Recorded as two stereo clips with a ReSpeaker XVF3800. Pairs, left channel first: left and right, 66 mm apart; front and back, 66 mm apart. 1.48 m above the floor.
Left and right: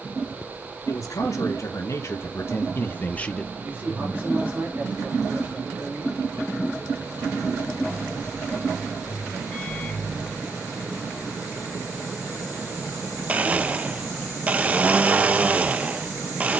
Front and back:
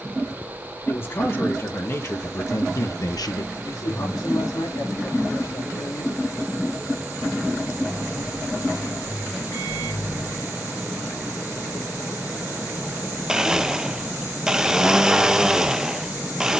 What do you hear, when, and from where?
0.9 s a man speaking: 50° left, 3.5 m; by 3.5 s 10° left, 1.1 m
3.6 s a man speaking: 25° right, 4 m
9.5 s a microwave: 20° left, 5 m
13.3 s a blender: 110° right, 0.7 m